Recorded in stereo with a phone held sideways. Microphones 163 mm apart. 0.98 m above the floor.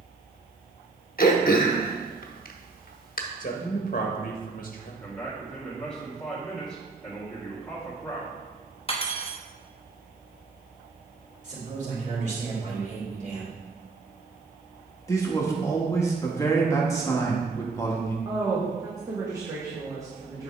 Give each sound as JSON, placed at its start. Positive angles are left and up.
{"t": 1.2, "sound": "throat clearing", "side_deg": 60, "distance_m": 1.0}
{"t": 3.4, "sound": "a man speaking", "side_deg": 50, "distance_m": 1.1}
{"t": 5.0, "sound": "a man speaking", "side_deg": 5, "distance_m": 2.0}
{"t": 8.9, "sound": "cutlery clinking", "side_deg": 35, "distance_m": 0.7}
{"t": 11.4, "sound": "a man speaking", "side_deg": -50, "distance_m": 3.5}
{"t": 15.1, "sound": "a man speaking", "side_deg": 20, "distance_m": 1.5}
{"t": 18.2, "sound": "a woman speaking", "side_deg": -20, "distance_m": 1.4}